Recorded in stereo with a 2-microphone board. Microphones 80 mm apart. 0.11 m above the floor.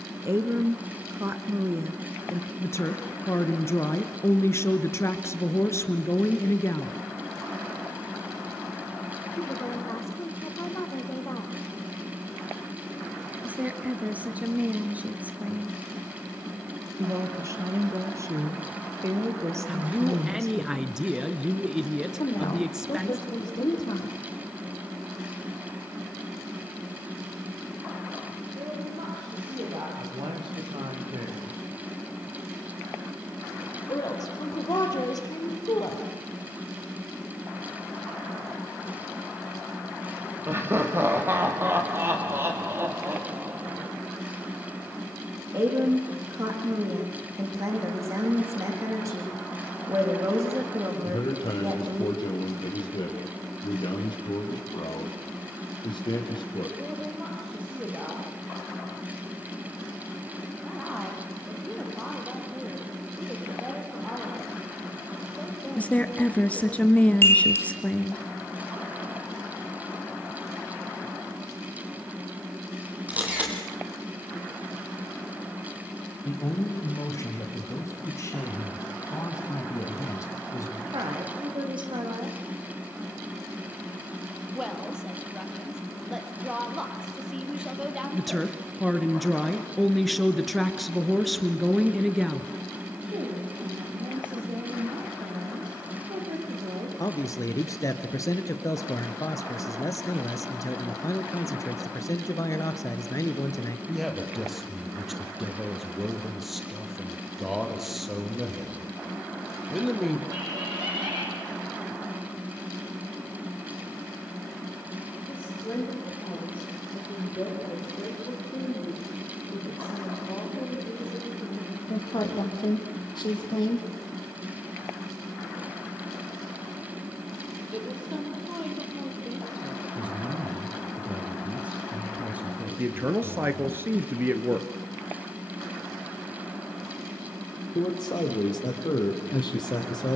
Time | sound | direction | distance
0.2 | a woman speaking | 30° right (ahead or behind) | 1.2 m
2.6 | a woman speaking | 35° left (ahead or behind) | 1.5 m
9.4 | a woman speaking | 35° left (ahead or behind) | 4 m
13.4 | a woman speaking | 20° right (ahead or behind) | 1.6 m
17.0 | a woman speaking | 35° right (ahead or behind) | 2.5 m
19.7 | a man speaking | 10° right (ahead or behind) | 1.2 m
22.2 | a woman speaking | 60° left (ahead or behind) | 5 m
28.6 | a woman speaking | 60° right (ahead or behind) | 7.5 m
30.0 | a man speaking | 70° right (ahead or behind) | 6.5 m
33.9 | a woman speaking | 55° left (ahead or behind) | 3 m
40.5 | laughter | 30° right (ahead or behind) | 3 m
45.5 | a woman speaking | 40° right (ahead or behind) | 7 m
51.0 | a man speaking | 70° left (ahead or behind) | 4.5 m
56.8 | a woman speaking | 15° right (ahead or behind) | 6 m
60.6 | a woman speaking | 10° right (ahead or behind) | 4.5 m
65.8 | a woman speaking | 15° left (ahead or behind) | 1.4 m
67.2 | a chime | 30° left (ahead or behind) | 1.8 m
73.1 | a camera shutter | 20° right (ahead or behind) | 5 m
76.2 | a man speaking | 40° left (ahead or behind) | 4.5 m
80.9 | a woman speaking | 75° right (ahead or behind) | 5 m
84.5 | a woman speaking | 10° right (ahead or behind) | 3 m
88.1 | a woman speaking | centre (ahead or behind) | 1.7 m
93.0 | a woman speaking | 75° right (ahead or behind) | 5.5 m
97.0 | a man speaking | 40° left (ahead or behind) | 1.5 m
103.9 | a man speaking | 5° right (ahead or behind) | 3 m
110.3 | laughter | 60° right (ahead or behind) | 6 m
115.3 | a woman speaking | 25° left (ahead or behind) | 6.5 m
121.9 | a woman speaking | 65° left (ahead or behind) | 4 m
127.7 | a woman speaking | 15° right (ahead or behind) | 3.5 m
129.9 | a man speaking | 15° right (ahead or behind) | 3.5 m
132.8 | a man speaking | 25° right (ahead or behind) | 1.5 m
137.8 | a man speaking | 60° left (ahead or behind) | 3.5 m